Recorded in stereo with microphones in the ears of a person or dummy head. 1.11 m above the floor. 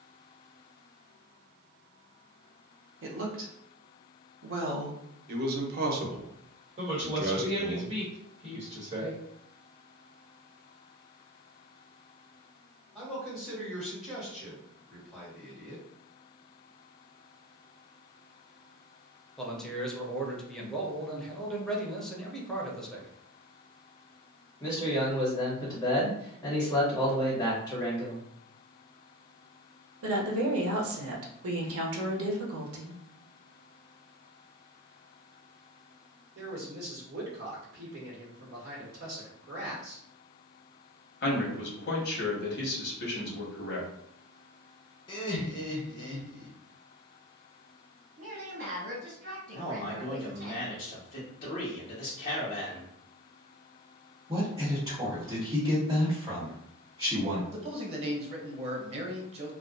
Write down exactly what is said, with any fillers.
It looked, well... It was impossible. So much less for the enemy's meat, he used to say. I will consider your suggestion, replied the idiot. Volunteers were ordered to be enrolled and held in readiness in every part of the state. Mister Young was then put to bed, and he slept all the way back to Wrangell. But at the very outset, we encounter a difficulty. There was Missus Woodcock peeping at him from behind a tussock of grass. Heinrich was quite sure that his suspicions were correct. Merely a matter of distracting How am I going to manage to fit three into this caravan? What editorial did he get that from? She won. Supposing the names written were Mary Jo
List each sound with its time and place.
3.0 s a woman speaking: 60° right (ahead or behind), 0.7 m
5.3 s a man speaking: 55° right (ahead or behind), 0.7 m
6.8 s a woman speaking: 30° right (ahead or behind), 1.1 m
12.9 s a man speaking: 10° left (ahead or behind), 1.4 m
19.4 s a man speaking: centre (ahead or behind), 0.6 m
24.6 s a man speaking: 25° left (ahead or behind), 1.2 m
30.0 s a woman speaking: 70° right (ahead or behind), 0.8 m
36.4 s a man speaking: 45° right (ahead or behind), 1.1 m
41.2 s a man speaking: 50° left (ahead or behind), 1.0 m
45.1 s laughter: 20° left (ahead or behind), 0.7 m
48.2 s a woman speaking: 55° right (ahead or behind), 1.5 m
49.5 s a man speaking: 35° left (ahead or behind), 1.1 m
54.3 s a man speaking: 15° right (ahead or behind), 1.4 m
57.5 s a man speaking: 40° right (ahead or behind), 0.9 m